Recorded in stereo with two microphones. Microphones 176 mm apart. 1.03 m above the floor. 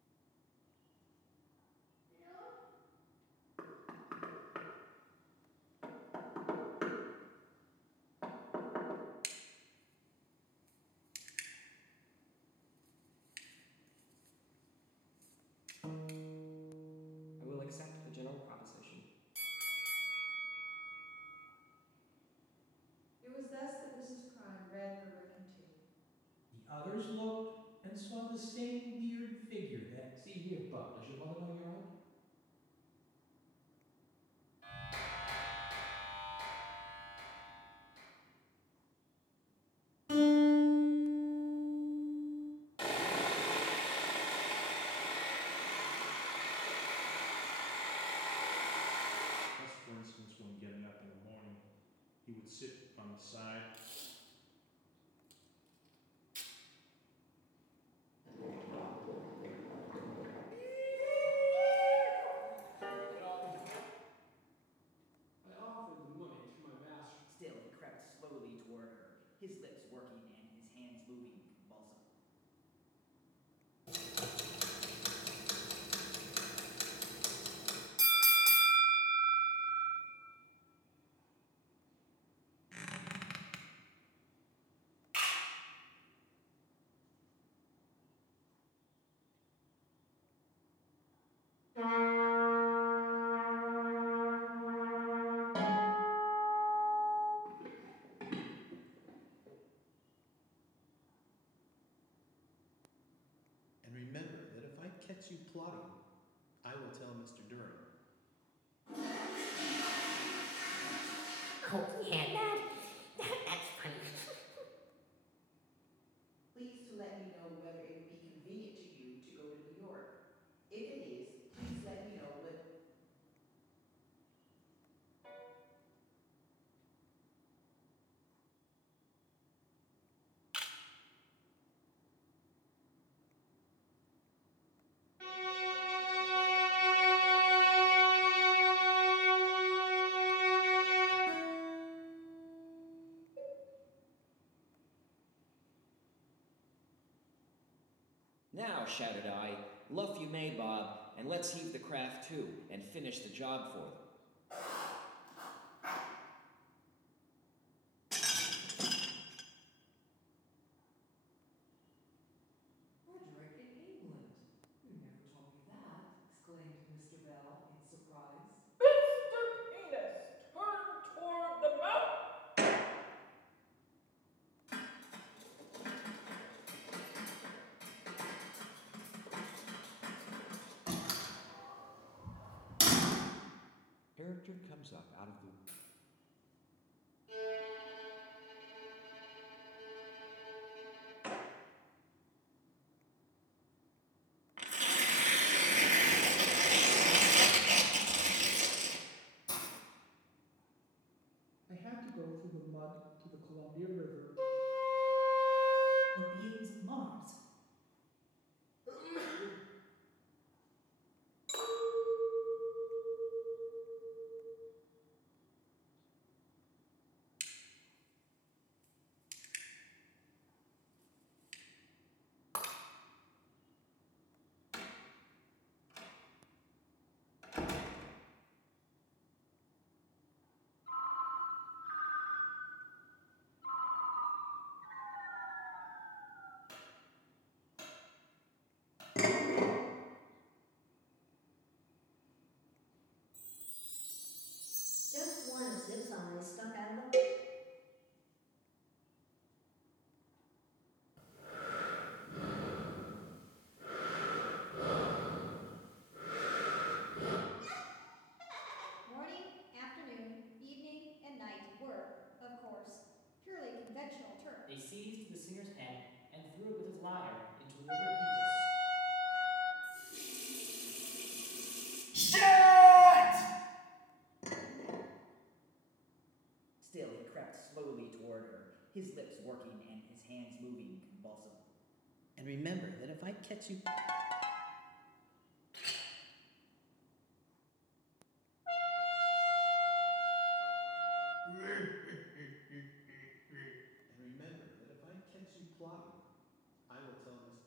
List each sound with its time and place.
2.1 s a child speaking: 25° left (ahead or behind), 3 m
3.6 s knocking: 5° right (ahead or behind), 1.1 m
9.2 s a crack: 60° right (ahead or behind), 0.5 m
15.8 s a guitar: 25° right (ahead or behind), 1.1 m
17.4 s a man speaking: 55° left (ahead or behind), 0.9 m
19.4 s a bell: 35° left (ahead or behind), 1.4 m
23.2 s a woman speaking: 5° right (ahead or behind), 3.5 m
26.5 s a man speaking: 60° right (ahead or behind), 3 m
30.2 s a woman speaking: 50° right (ahead or behind), 1.2 m
34.6 s a clap: 50° left (ahead or behind), 2.5 m
40.1 s a guitar: 45° right (ahead or behind), 2.5 m
42.8 s sawing: 30° left (ahead or behind), 1.2 m
49.6 s a man speaking: 55° left (ahead or behind), 1.1 m
53.7 s tape being pulled: 50° right (ahead or behind), 0.9 m
58.2 s boiling: 50° left (ahead or behind), 2.5 m
60.5 s a shout: 70° left (ahead or behind), 1.6 m
62.8 s a piano: centre (ahead or behind), 1.2 m
65.4 s a man speaking: 40° right (ahead or behind), 2.5 m
67.3 s a man speaking: 5° left (ahead or behind), 1.6 m
73.9 s ticking: 30° left (ahead or behind), 1.0 m
78.0 s a bell: 20° right (ahead or behind), 0.7 m
82.7 s a squeak: 5° left (ahead or behind), 0.6 m
85.1 s a camera shutter: 5° right (ahead or behind), 2.5 m
91.8 s a trumpet: 40° left (ahead or behind), 3.5 m
95.5 s a guitar: 5° left (ahead or behind), 3.5 m
97.5 s running footsteps: 25° right (ahead or behind), 2 m; by 99.6 s 20° right (ahead or behind), 3 m
103.8 s a man speaking: 55° left (ahead or behind), 1.0 m
108.9 s a toilet flushing: 30° left (ahead or behind), 4 m
111.6 s laughter: 10° right (ahead or behind), 0.9 m
116.5 s a woman speaking: 5° right (ahead or behind), 3 m
121.5 s a thud: 5° right (ahead or behind), 1.5 m
125.2 s a piano: centre (ahead or behind), 2 m
130.5 s a camera shutter: 5° right (ahead or behind), 0.6 m
135.2 s a violin: 10° left (ahead or behind), 3.5 m
141.3 s a guitar: 25° left (ahead or behind), 2 m
143.4 s a cowbell: 55° left (ahead or behind), 2 m
148.5 s a man speaking: 40° right (ahead or behind), 0.7 m
154.5 s writing: 5° left (ahead or behind), 2 m
158.1 s a rattle: centre (ahead or behind), 0.5 m
163.1 s a woman speaking: 30° left (ahead or behind), 2.5 m
168.8 s a shout: 10° left (ahead or behind), 1.8 m
172.6 s a gunshot: 70° right (ahead or behind), 0.5 m
174.7 s dishes clattering: 75° left (ahead or behind), 1.0 m
180.9 s a door slam: 30° right (ahead or behind), 1.3 m
184.2 s a man speaking: 35° left (ahead or behind), 0.6 m
185.7 s a dropped coin: 5° left (ahead or behind), 2.5 m
187.3 s a violin: 40° right (ahead or behind), 1.8 m
191.2 s a gunshot: 10° right (ahead or behind), 0.6 m
194.6 s tearing paper: 45° right (ahead or behind), 0.6 m
199.5 s a hiss: 25° left (ahead or behind), 0.6 m
201.7 s a woman speaking: 65° right (ahead or behind), 1.0 m
204.4 s a flute: 25° left (ahead or behind), 1.1 m
206.2 s a man speaking: 60° right (ahead or behind), 2 m
208.9 s a sneeze: 30° left (ahead or behind), 2.5 m
211.5 s a clink: 60° right (ahead or behind), 1.9 m
217.4 s a crack: 50° right (ahead or behind), 0.7 m
222.6 s breaking glass: 15° left (ahead or behind), 1.1 m
224.7 s a door slam: 15° left (ahead or behind), 1.3 m
230.9 s a ringtone: 85° right, 1.3 m
236.7 s a clunk: 20° left (ahead or behind), 3.5 m
239.2 s dishes clattering: 60° left (ahead or behind), 1.1 m
243.3 s a chime: 70° right (ahead or behind), 1.2 m
245.1 s a woman speaking: 50° left (ahead or behind), 2.5 m
247.1 s a cowbell: 40° right (ahead or behind), 1.0 m
251.2 s breathing: 55° left (ahead or behind), 2.5 m
257.5 s laughter: 5° right (ahead or behind), 2.5 m
259.1 s a woman speaking: 30° left (ahead or behind), 2 m
264.7 s a man speaking: 55° right (ahead or behind), 2 m
267.9 s a trumpet: 20° right (ahead or behind), 0.7 m
269.8 s a running tap: 45° left (ahead or behind), 1.4 m
272.1 s a shout: 30° left (ahead or behind), 1.6 m
274.4 s dishes clattering: 45° left (ahead or behind), 0.7 m
276.8 s a man speaking: 55° right (ahead or behind), 0.8 m
282.4 s a man speaking: 50° right (ahead or behind), 0.5 m
283.9 s a ringtone: 30° left (ahead or behind), 0.6 m
285.7 s a clink: 70° left (ahead or behind), 0.9 m
288.7 s a trumpet: 35° left (ahead or behind), 0.6 m
291.4 s laughter: 80° left, 1.3 m
294.1 s a man speaking: 25° left (ahead or behind), 1.4 m